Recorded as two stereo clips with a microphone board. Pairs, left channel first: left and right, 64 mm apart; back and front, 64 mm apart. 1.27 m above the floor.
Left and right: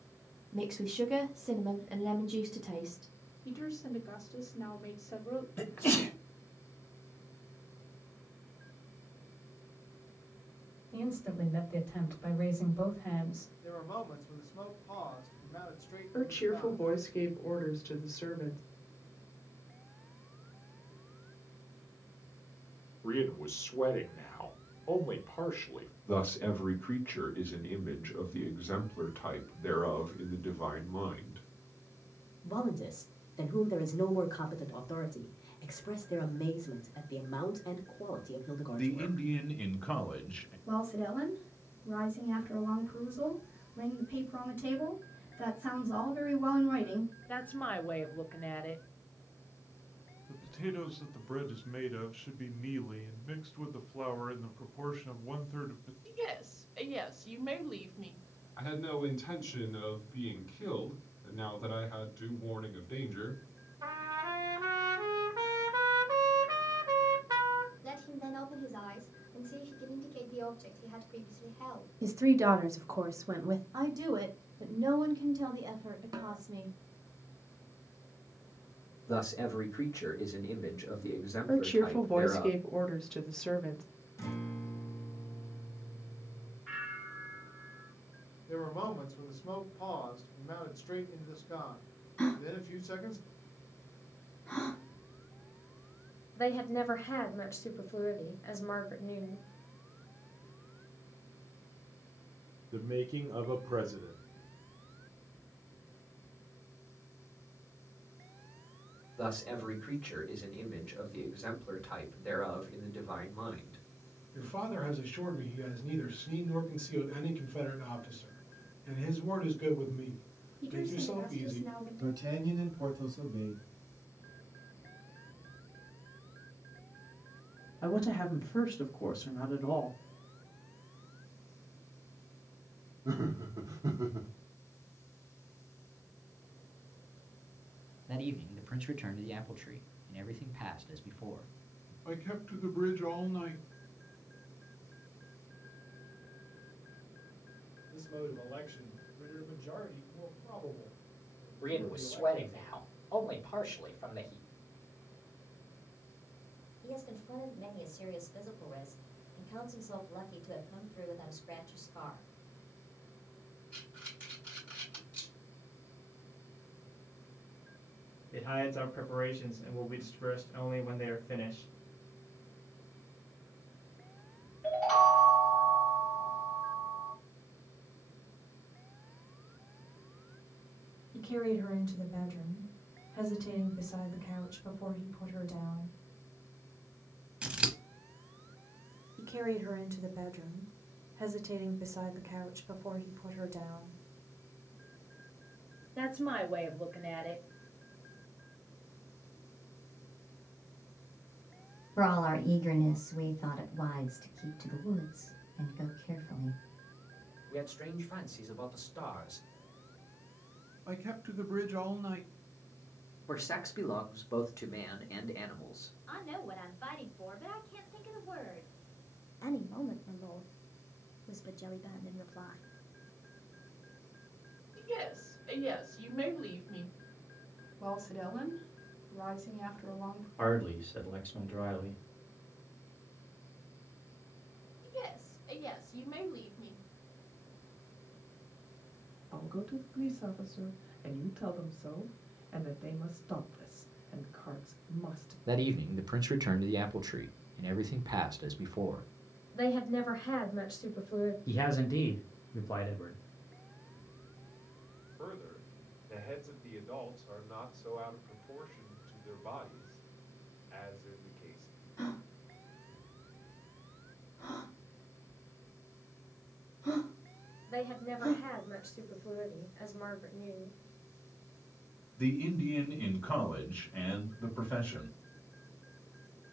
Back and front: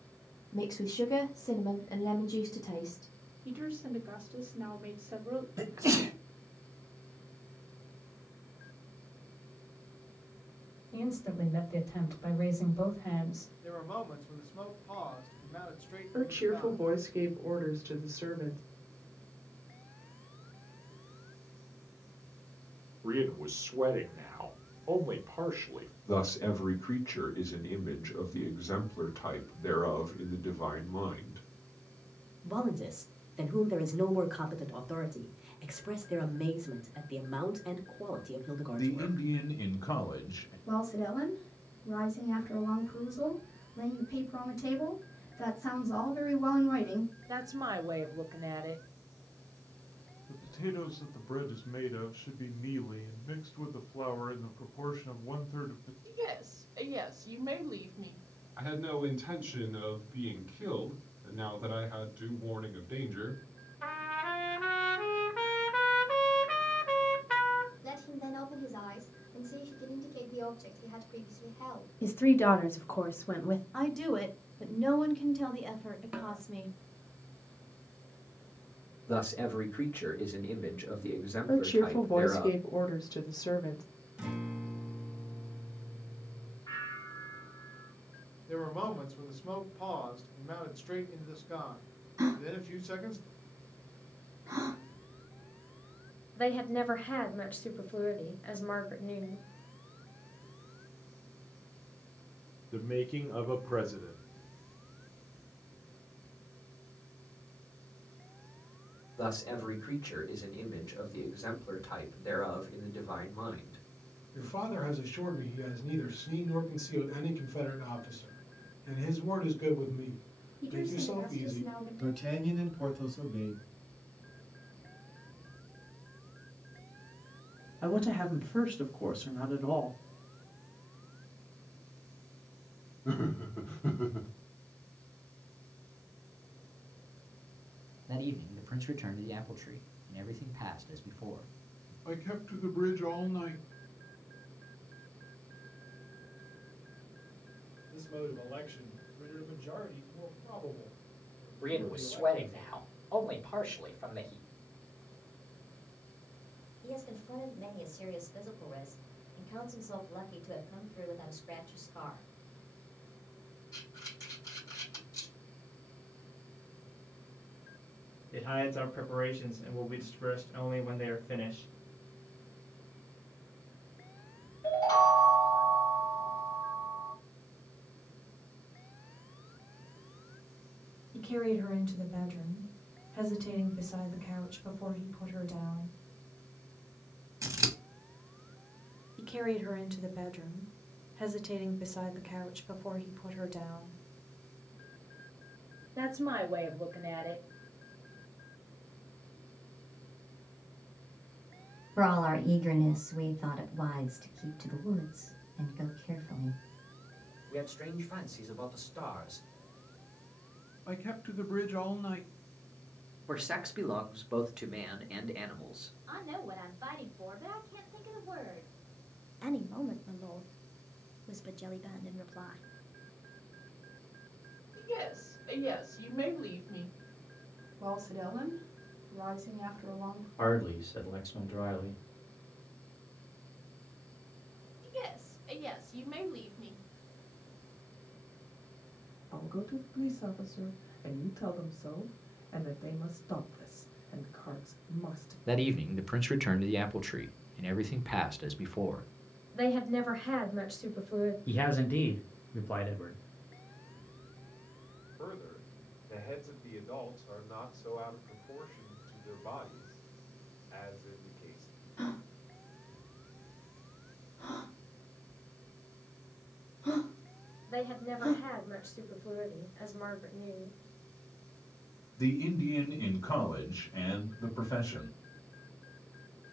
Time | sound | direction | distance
0.5 | a woman speaking | 170° right | 0.7 m
3.5 | a woman speaking | 60° left | 1.1 m
5.6 | a sneeze | 40° left | 1.0 m
10.9 | a woman speaking | 155° left | 2.5 m
13.6 | a man speaking | 115° left | 0.9 m
16.1 | a woman speaking | 50° left | 1.1 m
23.0 | a man speaking | 45° left | 0.8 m
26.1 | a man speaking | 150° left | 1.3 m
32.4 | a woman speaking | 80° left | 1.1 m
38.8 | a man speaking | 165° left | 0.7 m
40.7 | a woman speaking | 145° left | 1.7 m
47.3 | a woman speaking | 25° left | 0.5 m
50.3 | a man speaking | straight behind | 0.6 m
56.0 | a woman speaking | 5° right | 0.6 m
58.6 | a man speaking | 65° left | 1.3 m
63.8 | a trumpet | 105° right | 0.9 m
67.8 | a woman speaking | 160° left | 2 m
72.0 | a woman speaking | 125° right | 0.6 m
73.7 | a woman speaking | 95° right | 0.9 m
76.1 | a snare drum | 70° right | 0.5 m
79.1 | a man speaking | 125° left | 1.2 m
81.5 | a woman speaking | 175° left | 0.9 m
84.2 | a guitar | 70° left | 0.8 m
86.7 | a bell | 175° left | 1.3 m
88.5 | a man speaking | 100° left | 1.0 m
92.2 | a gasp | 25° left | 1.2 m
96.4 | a woman speaking | 120° left | 0.8 m
102.7 | a man speaking | 90° right | 0.5 m
109.2 | a man speaking | 165° left | 2.5 m
114.3 | a man speaking | 160° left | 1.7 m
120.6 | a woman speaking | 175° right | 2 m
122.0 | a man speaking | 95° right | 1.3 m
127.8 | a woman speaking | 110° left | 1.1 m
133.1 | laughter | 120° right | 0.6 m
138.1 | a man speaking | 15° right | 0.7 m
142.1 | a man speaking | 150° left | 1.1 m
147.9 | a man speaking | 120° left | 2.5 m
151.6 | a man speaking | 110° left | 1.6 m
156.8 | a woman speaking | 125° left | 2.5 m
163.7 | breathing | 160° left | 2 m
168.3 | a man speaking | 135° left | 1.3 m
174.6 | a chime | 175° left | 2.5 m
181.1 | a woman speaking | 110° left | 2.0 m
187.4 | scissors | 15° right | 0.7 m
189.2 | a woman speaking | 80° right | 0.7 m
196.0 | a woman speaking | 15° right | 0.6 m
202.0 | a woman speaking | 90° left | 1.3 m
207.5 | a man speaking | 120° left | 2 m
210.9 | a man speaking | 125° right | 0.6 m
213.3 | a man speaking | 75° left | 0.9 m
216.1 | a woman speaking | 30° left | 1.3 m
219.4 | a woman speaking | 95° left | 0.7 m
224.8 | a woman speaking | 160° left | 2.5 m
227.8 | a woman speaking | 15° left | 0.9 m
230.4 | a man speaking | 160° left | 1.9 m
234.8 | a woman speaking | 95° left | 1.1 m
239.3 | a woman speaking | 165° right | 1.5 m
245.5 | a man speaking | 90° right | 0.6 m
249.5 | a woman speaking | 90° left | 1.4 m
251.5 | a man speaking | 120° left | 0.7 m
255.2 | a man speaking | 170° left | 1.8 m
262.0 | a gasp | 125° left | 1.8 m
267.7 | a woman speaking | 135° left | 1.6 m
272.2 | a man speaking | 155° left | 1.9 m